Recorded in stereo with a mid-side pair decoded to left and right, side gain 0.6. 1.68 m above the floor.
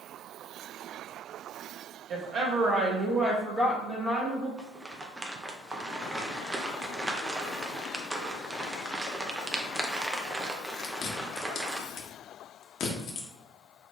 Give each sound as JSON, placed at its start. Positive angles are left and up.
{"t": 2.1, "sound": "a woman speaking", "azimuth_deg": -55, "distance_m": 1.4}
{"t": 4.6, "sound": "a rattle", "azimuth_deg": -15, "distance_m": 0.7}
{"t": 10.8, "sound": "chewing", "azimuth_deg": 50, "distance_m": 1.1}